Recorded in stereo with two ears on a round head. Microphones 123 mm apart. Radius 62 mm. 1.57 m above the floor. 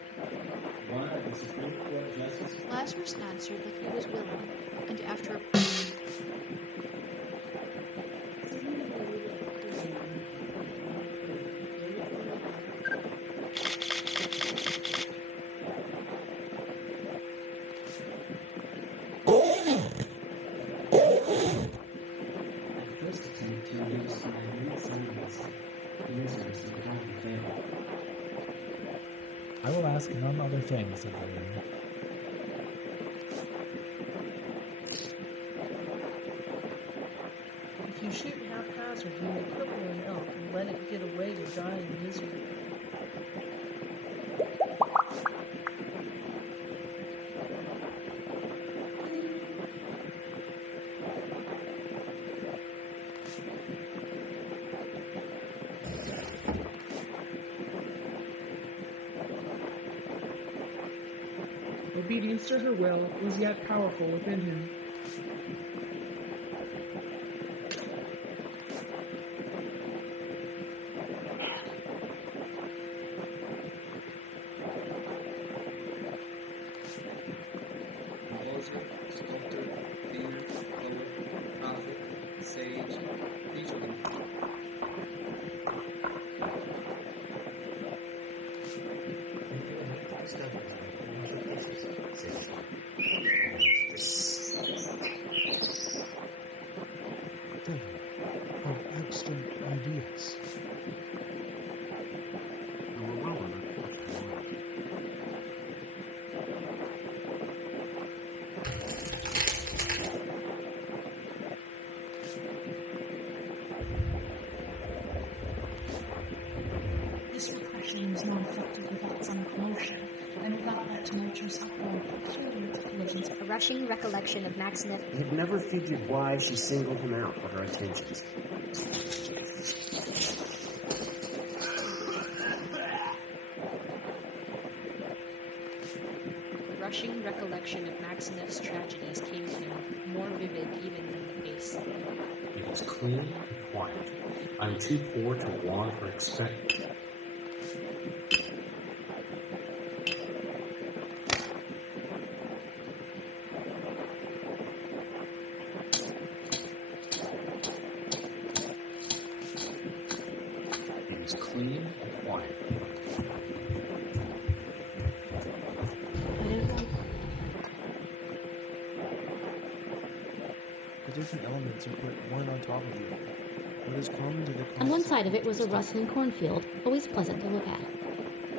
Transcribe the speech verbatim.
Lazarus answered that he was willing, and after a I will ask none other things, said William. If you shoot haphazard, you may cripple an elk and let it get away to die in misery. Obedience to her will was yet powerful within him. Composer, sculptor, painter, poet, prophet, sage, vigilant. Of abstract ideas. You were well on that course for a while. This repression is not effective without some commotion, and without that tumultuous uproar, peculiar to collisions. A rushing recollection of Maximus. He had never figured why she singled him out for her attentions. A rushing recollection of Maximus' tragedies came to him, more vivid even than the face. It was clean and quiet. I am too poor to want or expect. Clean and quiet. The different elements are put one on top of the other. What is common to the on one side of it was a rustling cornfield, always pleasant to look at.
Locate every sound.
0.8 s a man speaking: 55° right (ahead or behind), 4 m
2.7 s a woman speaking: 5° right (ahead or behind), 1.6 m
5.5 s a snare drum: 5° right (ahead or behind), 3 m
8.4 s a woman speaking: 55° right (ahead or behind), 5.5 m
12.8 s a camera shutter: centre (ahead or behind), 0.7 m
19.3 s a zipper: 45° right (ahead or behind), 0.6 m
22.8 s a man speaking: 85° right, 4.5 m
29.6 s a man speaking: 50° left (ahead or behind), 0.7 m
34.9 s a crack: 15° right (ahead or behind), 8.5 m
37.9 s a woman speaking: 5° left (ahead or behind), 1.9 m
44.4 s a pop: centre (ahead or behind), 1.2 m
49.0 s a shout: 80° right, 6 m
55.8 s a drawer: 65° right (ahead or behind), 2 m
61.9 s a woman speaking: 70° right (ahead or behind), 1.0 m
67.7 s a ringtone: 75° right (ahead or behind), 7.5 m
71.4 s whispering: 20° right (ahead or behind), 4 m
78.3 s a man speaking: 85° right, 3 m
84.0 s knocking: 50° right (ahead or behind), 7.5 m
89.5 s a man speaking: 65° right (ahead or behind), 4.5 m
93.0 s a bird: 25° right (ahead or behind), 2 m
97.7 s a man speaking: 30° left (ahead or behind), 0.7 m
103.0 s a man speaking: 15° left (ahead or behind), 2 m
108.6 s tearing paper: 70° right (ahead or behind), 5 m
113.8 s a bird: 15° left (ahead or behind), 2.5 m
117.3 s a woman speaking: 70° right (ahead or behind), 9 m
123.4 s a woman speaking: 20° left (ahead or behind), 0.8 m
125.1 s a man speaking: 20° right (ahead or behind), 2.0 m
128.7 s running footsteps: 20° left (ahead or behind), 1.8 m; by 132.5 s 75° right (ahead or behind), 5.5 m
131.6 s a cough: 25° right (ahead or behind), 2.5 m
136.7 s a woman speaking: centre (ahead or behind), 1.3 m
142.6 s a man speaking: 20° right (ahead or behind), 3.5 m
146.7 s tapping: 5° right (ahead or behind), 2 m
151.3 s tapping: 5° right (ahead or behind), 3 m
155.9 s a dropped coin: 10° left (ahead or behind), 1.9 m
161.1 s a man speaking: 25° right (ahead or behind), 2 m
162.7 s a cupboard door: 15° left (ahead or behind), 0.6 m
166.1 s a child speaking: 40° left (ahead or behind), 0.6 m
167.6 s a clink: 80° right, 3.5 m
171.1 s a man speaking: 55° left (ahead or behind), 0.8 m
174.8 s a woman speaking: 40° left (ahead or behind), 0.7 m